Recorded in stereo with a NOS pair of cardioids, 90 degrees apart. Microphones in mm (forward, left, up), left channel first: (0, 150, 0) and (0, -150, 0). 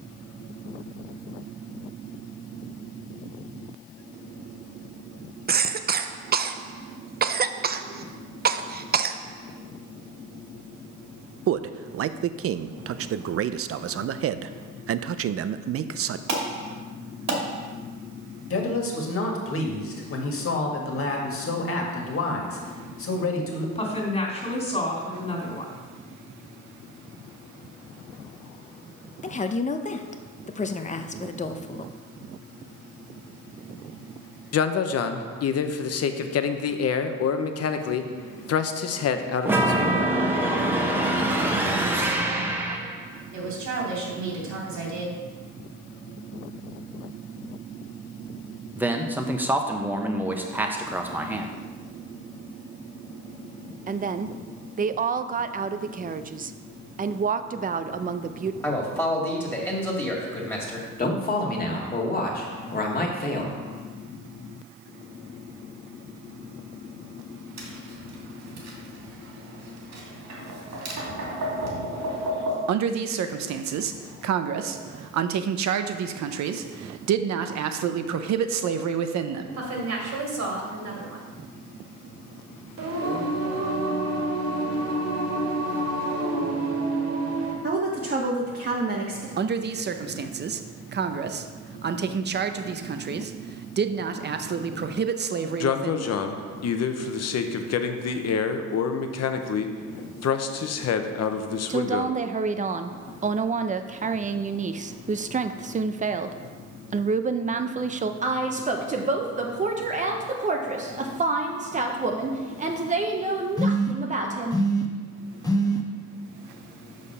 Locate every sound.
5.5 s a cough: 35° right, 0.7 m
11.5 s a man speaking: 50° right, 0.5 m
16.3 s an alarm: 65° right, 2.5 m
18.5 s a man speaking: 45° left, 1.9 m
23.8 s a woman speaking: 20° left, 2.5 m
29.2 s a woman speaking: 25° left, 0.7 m
34.5 s a man speaking: 55° left, 0.8 m
39.5 s a chime: 5° right, 1.1 m
43.3 s a woman speaking: 70° right, 2.5 m
48.8 s a man speaking: 5° right, 1.1 m
53.9 s a woman speaking: 30° right, 0.5 m
58.6 s a man speaking: 5° left, 2 m
61.0 s a man speaking: 30° left, 2.0 m
67.6 s tapping: 65° right, 2.5 m
72.7 s a man speaking: 65° right, 0.8 m
79.5 s a woman speaking: 60° right, 2.5 m
82.8 s singing: 55° right, 2 m
87.6 s a woman speaking: 35° right, 1.3 m
89.4 s a man speaking: 35° right, 0.7 m
95.6 s a man speaking: 60° left, 0.9 m
101.7 s a woman speaking: 25° right, 0.6 m
108.2 s a woman speaking: 25° right, 0.9 m
113.6 s a phone buzzing: 15° left, 1.1 m